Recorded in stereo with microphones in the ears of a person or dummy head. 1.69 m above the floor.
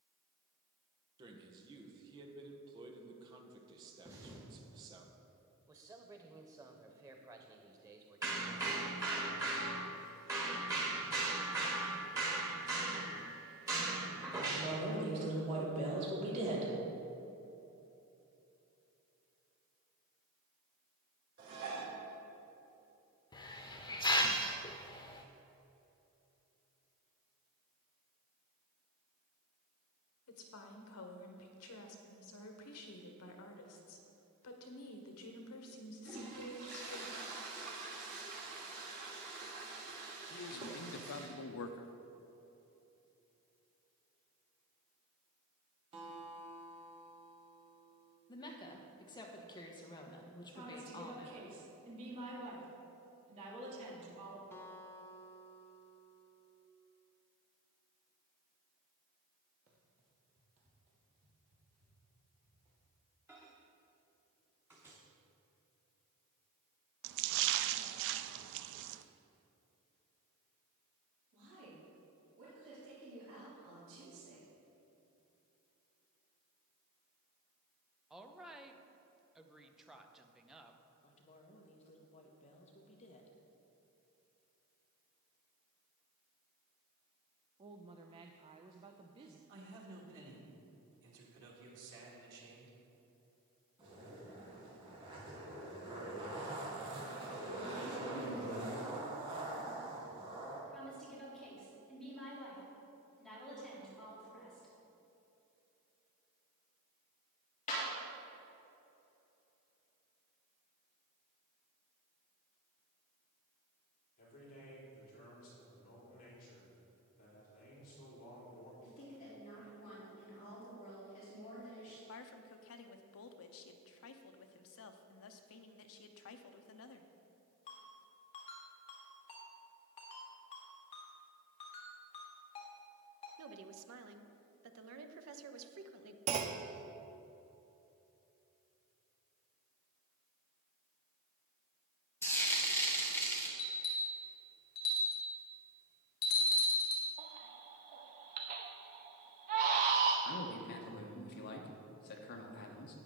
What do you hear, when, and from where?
1.2 s a man speaking: 20° right (ahead or behind), 1.3 m
4.0 s a thud: 15° right (ahead or behind), 1.6 m
5.7 s a man speaking: 15° right (ahead or behind), 1.0 m
8.2 s hammering: 10° right (ahead or behind), 1.2 m
14.4 s a woman speaking: 35° right (ahead or behind), 3.5 m
21.4 s dishes clattering: 70° right (ahead or behind), 3.5 m
23.3 s a hiss: 25° left (ahead or behind), 0.6 m
30.3 s a woman speaking: 80° left, 1.3 m
36.0 s a toilet flushing: 20° right (ahead or behind), 1.4 m
40.3 s a man speaking: 75° left (ahead or behind), 0.7 m
45.9 s a guitar: 30° right (ahead or behind), 2.0 m
48.3 s a woman speaking: 25° left (ahead or behind), 1.3 m
50.5 s a woman speaking: 35° right (ahead or behind), 3 m
54.5 s a guitar: 10° left (ahead or behind), 0.7 m
59.7 s running footsteps: 30° right (ahead or behind), 1.9 m
63.3 s a microwave: 10° right (ahead or behind), 0.9 m
67.0 s a splash: 70° right (ahead or behind), 0.5 m
71.3 s a woman speaking: 70° right (ahead or behind), 3.5 m
78.1 s a woman speaking: centre (ahead or behind), 0.7 m
81.0 s a woman speaking: 35° left (ahead or behind), 1.4 m
87.6 s a woman speaking: 25° right (ahead or behind), 0.5 m
89.5 s a man speaking: 65° right (ahead or behind), 2.5 m
93.8 s a zipper: 25° right (ahead or behind), 3 m
100.7 s a woman speaking: 5° left (ahead or behind), 3.5 m
107.7 s a clap: 40° left (ahead or behind), 3 m
114.2 s a man speaking: 50° left (ahead or behind), 4 m
118.8 s a woman speaking: 45° left (ahead or behind), 4 m
122.1 s a woman speaking: 70° left (ahead or behind), 0.8 m
127.7 s a ringtone: 35° left (ahead or behind), 1.7 m
133.4 s a woman speaking: 80° right, 0.8 m
136.3 s a clunk: 35° right (ahead or behind), 0.7 m
142.2 s frying: 15° left (ahead or behind), 1.3 m
143.6 s a bell: 50° left (ahead or behind), 1.5 m
147.2 s a baby crying: 25° right (ahead or behind), 0.6 m
150.2 s a man speaking: 55° left (ahead or behind), 1.3 m